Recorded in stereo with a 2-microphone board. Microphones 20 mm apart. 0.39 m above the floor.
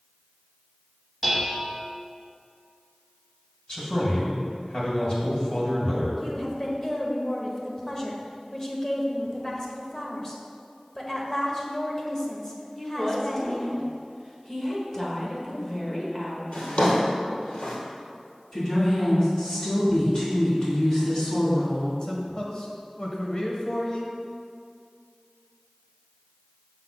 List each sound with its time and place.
1.2 s dishes clattering: 15° left (ahead or behind), 1.4 m
3.7 s a man speaking: 40° left (ahead or behind), 2.5 m
6.2 s a woman speaking: 25° left (ahead or behind), 1.3 m
12.8 s a woman speaking: 25° left (ahead or behind), 1.6 m
16.5 s a drawer: 60° left (ahead or behind), 2.5 m
18.5 s a woman speaking: 45° left (ahead or behind), 2.5 m
22.0 s a man speaking: 40° left (ahead or behind), 1.4 m